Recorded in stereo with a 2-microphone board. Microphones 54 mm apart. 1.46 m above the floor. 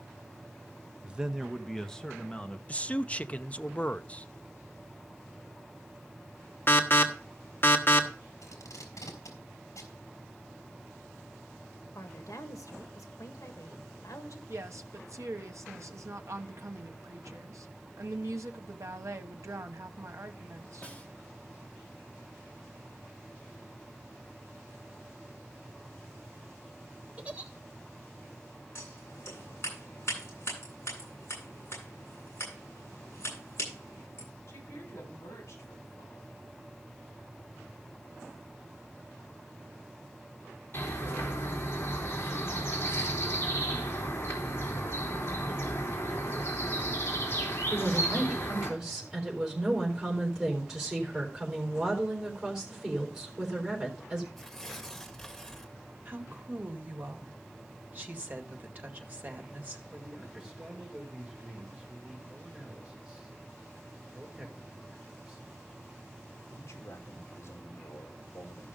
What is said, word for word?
then there would be a certain amount of sue chickens or birds. Are the dentist is quite biology? Yes, but seriousness is not unbecoming of preachers, and the music of the ballet would drown half my arguments. It was a mighty huntress, and it was no uncommon thing to see her coming waddling across the fields with a rabbit as... How cruel you are, she said with a touch of sadness. For the understanding of these dreams, we need no analysis, no technical analysis. Wouldn't you recognize them in your moment?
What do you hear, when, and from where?
1.0 s a man speaking: 20° right (ahead or behind), 0.5 m; by 2.6 s 20° left (ahead or behind), 1.2 m
2.7 s a man speaking: 25° left (ahead or behind), 0.6 m
6.7 s an alarm: 45° left (ahead or behind), 1.3 m
8.4 s tape being pulled: 70° left (ahead or behind), 3.5 m
11.9 s a woman speaking: 75° left (ahead or behind), 1.6 m
14.5 s a woman speaking: 60° right (ahead or behind), 1.2 m
20.8 s a snare drum: 25° left (ahead or behind), 1.9 m
27.2 s a giggle: 20° right (ahead or behind), 1.5 m
28.8 s scissors: 50° left (ahead or behind), 9.5 m
34.5 s a woman speaking: 50° left (ahead or behind), 9 m
40.7 s a bird: 45° left (ahead or behind), 4 m
47.7 s a woman speaking: 10° right (ahead or behind), 4 m
54.4 s tearing paper: 10° left (ahead or behind), 1.8 m
56.0 s a woman speaking: 30° right (ahead or behind), 1.9 m
59.9 s a man speaking: 15° right (ahead or behind), 2.5 m
66.5 s a man speaking: 55° left (ahead or behind), 3 m